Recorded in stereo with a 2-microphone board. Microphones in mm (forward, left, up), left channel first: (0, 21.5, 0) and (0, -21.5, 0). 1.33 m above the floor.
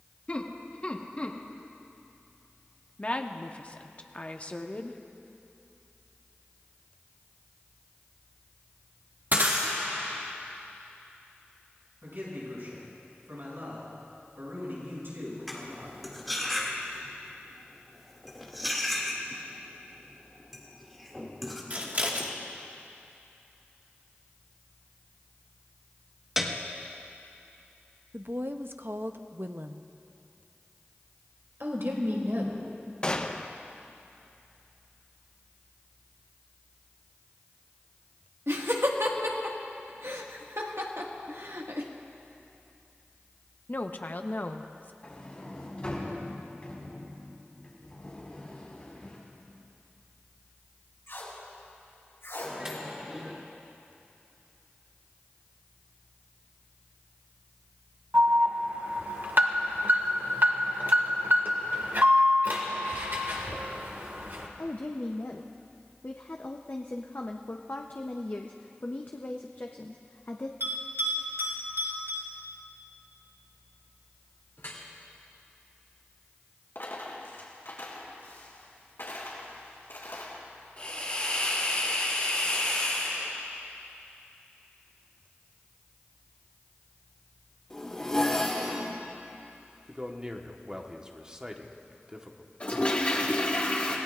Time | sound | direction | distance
0.3 | laughter | 30° left (ahead or behind) | 1.1 m
3.0 | a woman speaking | 30° left (ahead or behind) | 0.8 m
9.3 | breaking glass | 50° right (ahead or behind) | 4 m
12.0 | a man speaking | 65° right (ahead or behind) | 6.5 m
15.5 | cutlery clinking | centre (ahead or behind) | 2 m
21.7 | scissors | 40° right (ahead or behind) | 1.5 m
26.4 | a piano | 10° right (ahead or behind) | 1.3 m
28.1 | a woman speaking | 60° right (ahead or behind) | 0.5 m
31.6 | a woman speaking | 65° right (ahead or behind) | 2.5 m
33.0 | a gunshot | 20° left (ahead or behind) | 0.7 m
38.5 | laughter | 85° right | 1.7 m
43.7 | a woman speaking | 50° left (ahead or behind) | 0.8 m
45.0 | a sliding door | 25° left (ahead or behind) | 4.5 m
51.1 | tape being pulled | 75° left (ahead or behind) | 6 m
52.4 | a microwave | 20° right (ahead or behind) | 2.5 m
58.1 | an alarm | 50° right (ahead or behind) | 1.6 m
64.6 | a woman speaking | 55° left (ahead or behind) | 0.6 m
70.6 | a bell | 85° right | 5 m
74.6 | dripping | 70° left (ahead or behind) | 2.5 m
76.8 | a dropped coin | 65° left (ahead or behind) | 3.5 m
80.8 | a hiss | 30° left (ahead or behind) | 4.5 m
87.7 | a zipper | 20° left (ahead or behind) | 2.5 m
89.9 | a man speaking | 20° right (ahead or behind) | 1.1 m
92.6 | a toilet flushing | 35° left (ahead or behind) | 1.6 m